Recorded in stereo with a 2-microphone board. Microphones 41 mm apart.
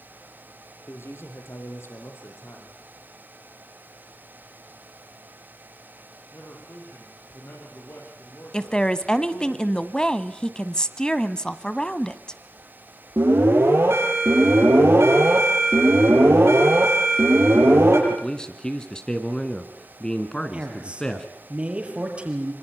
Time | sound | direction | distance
0.9 | a man speaking | 75° left (ahead or behind) | 5.5 m
6.3 | a man speaking | 70° left (ahead or behind) | 6.5 m
8.5 | a woman speaking | 20° left (ahead or behind) | 1.0 m
13.2 | an alarm | 75° right (ahead or behind) | 7 m
18.1 | a man speaking | 20° left (ahead or behind) | 1.7 m
20.5 | a man speaking | 25° right (ahead or behind) | 5 m